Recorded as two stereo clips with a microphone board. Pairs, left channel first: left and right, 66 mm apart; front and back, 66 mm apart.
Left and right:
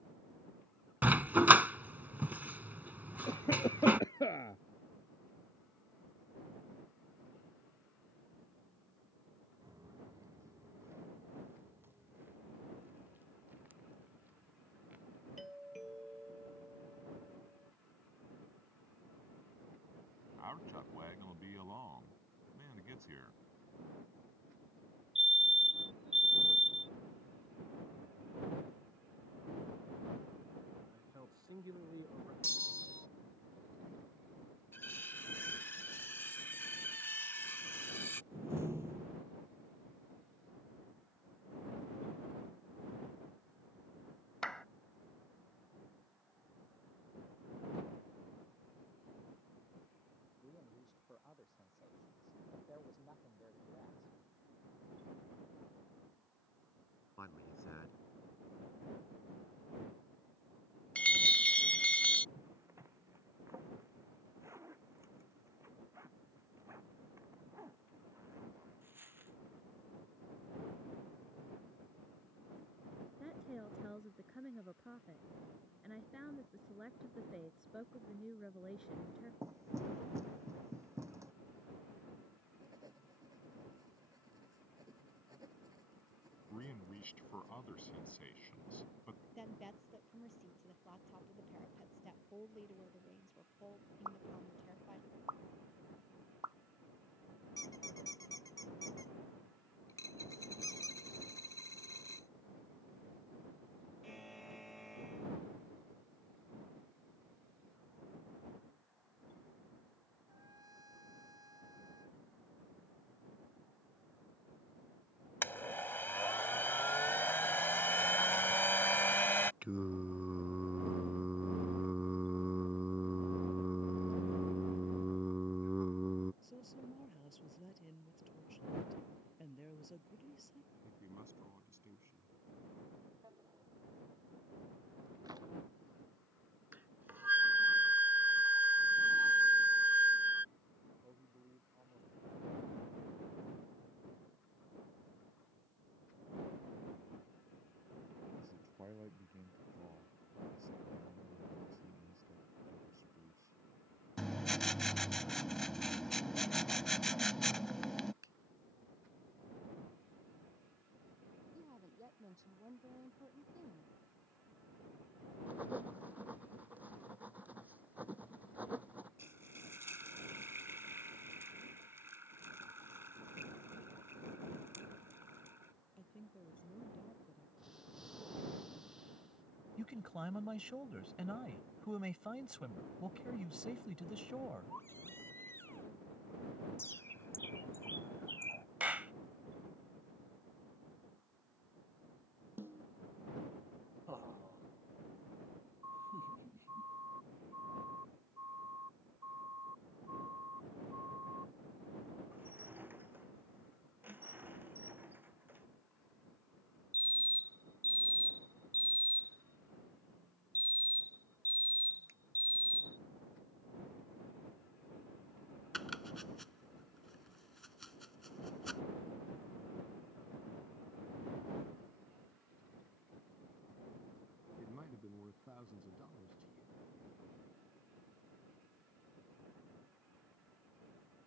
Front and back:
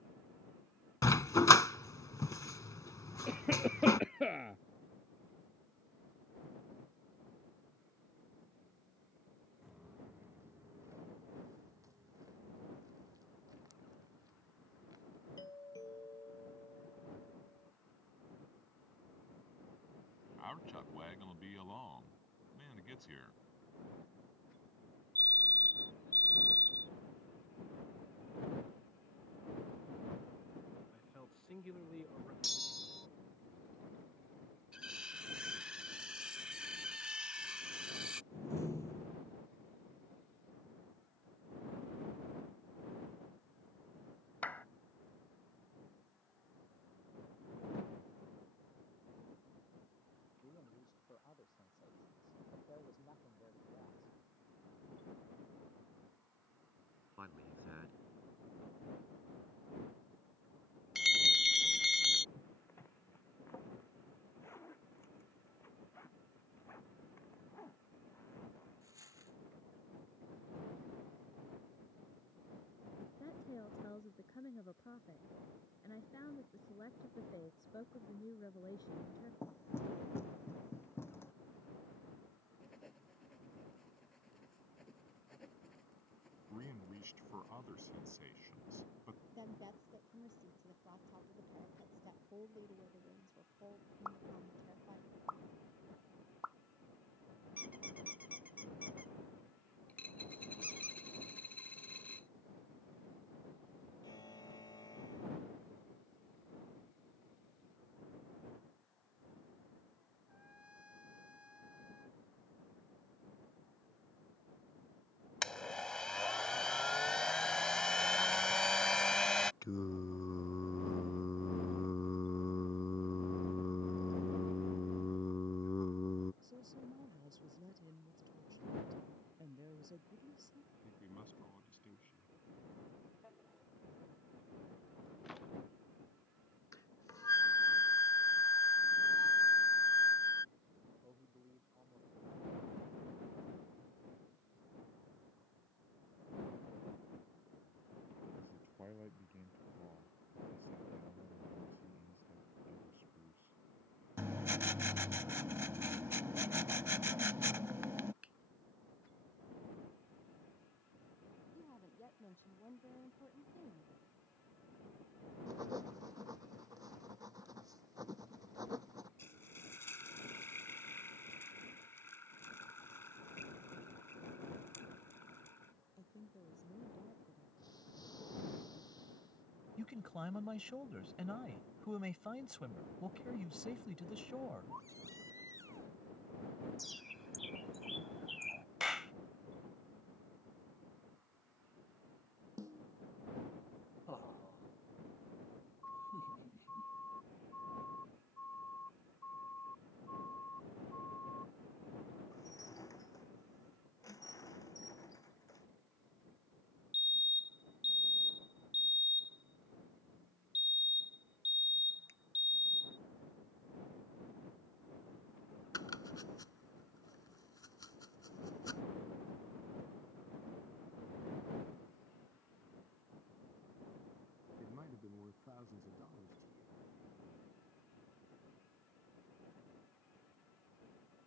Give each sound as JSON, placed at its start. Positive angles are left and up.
{"t": 1.0, "sound": "a dog barking", "azimuth_deg": -30}
{"t": 3.3, "sound": "a cough", "azimuth_deg": 100}
{"t": 9.6, "sound": "footsteps", "azimuth_deg": -95}
{"t": 15.4, "sound": "a doorbell", "azimuth_deg": 0}
{"t": 20.4, "sound": "a man speaking", "azimuth_deg": -90}
{"t": 25.1, "sound": "a fire alarm", "azimuth_deg": -170}
{"t": 30.9, "sound": "a man speaking", "azimuth_deg": -80}
{"t": 32.4, "sound": "a bell", "azimuth_deg": 95}
{"t": 34.7, "sound": "cutlery clinking", "azimuth_deg": 115}
{"t": 38.3, "sound": "a door slam", "azimuth_deg": -40}
{"t": 44.4, "sound": "a clap", "azimuth_deg": 20}
{"t": 50.4, "sound": "a man speaking", "azimuth_deg": 5}
{"t": 57.2, "sound": "a man speaking", "azimuth_deg": 125}
{"t": 61.0, "sound": "a bell", "azimuth_deg": 105}
{"t": 62.4, "sound": "a zipper", "azimuth_deg": -50}
{"t": 68.8, "sound": "a dropped coin", "azimuth_deg": -145}
{"t": 73.2, "sound": "a woman speaking", "azimuth_deg": -10}
{"t": 79.4, "sound": "knocking", "azimuth_deg": -50}
{"t": 82.6, "sound": "writing", "azimuth_deg": -80}
{"t": 86.5, "sound": "a man speaking", "azimuth_deg": 150}
{"t": 89.3, "sound": "a woman speaking", "azimuth_deg": 180}
{"t": 94.0, "sound": "a pop", "azimuth_deg": -95}
{"t": 97.6, "sound": "a squeak", "azimuth_deg": 115}
{"t": 99.9, "sound": "a dropped coin", "azimuth_deg": 65}
{"t": 104.0, "sound": "a buzzer", "azimuth_deg": 0}
{"t": 110.3, "sound": "a trumpet", "azimuth_deg": -105}
{"t": 115.4, "sound": "a blender", "azimuth_deg": 75}
{"t": 119.6, "sound": "singing", "azimuth_deg": -20}
{"t": 126.4, "sound": "a woman speaking", "azimuth_deg": 180}
{"t": 130.7, "sound": "a man speaking", "azimuth_deg": -60}
{"t": 133.2, "sound": "a drawer", "azimuth_deg": -90}
{"t": 136.7, "sound": "a flute", "azimuth_deg": -30}
{"t": 141.0, "sound": "a man speaking", "azimuth_deg": -130}
{"t": 148.4, "sound": "a man speaking", "azimuth_deg": -120}
{"t": 154.2, "sound": "writing", "azimuth_deg": 170}
{"t": 158.2, "sound": "a finger snap", "azimuth_deg": -110}
{"t": 161.5, "sound": "a woman speaking", "azimuth_deg": -60}
{"t": 165.5, "sound": "writing", "azimuth_deg": -155}
{"t": 169.2, "sound": "frying", "azimuth_deg": -45}
{"t": 176.0, "sound": "a woman speaking", "azimuth_deg": 20}
{"t": 177.6, "sound": "an explosion", "azimuth_deg": -10}
{"t": 179.8, "sound": "a man speaking", "azimuth_deg": -135}
{"t": 184.7, "sound": "a baby crying", "azimuth_deg": 145}
{"t": 186.8, "sound": "a bird", "azimuth_deg": 90}
{"t": 188.8, "sound": "a clap", "azimuth_deg": -105}
{"t": 192.6, "sound": "a snare drum", "azimuth_deg": -140}
{"t": 194.1, "sound": "laughter", "azimuth_deg": -45}
{"t": 195.8, "sound": "a siren", "azimuth_deg": -65}
{"t": 202.3, "sound": "dishes clattering", "azimuth_deg": -30}
{"t": 206.9, "sound": "a fire alarm", "azimuth_deg": -110}
{"t": 212.1, "sound": "a finger snap", "azimuth_deg": -45}
{"t": 215.7, "sound": "chopping", "azimuth_deg": 5}
{"t": 224.6, "sound": "a man speaking", "azimuth_deg": -155}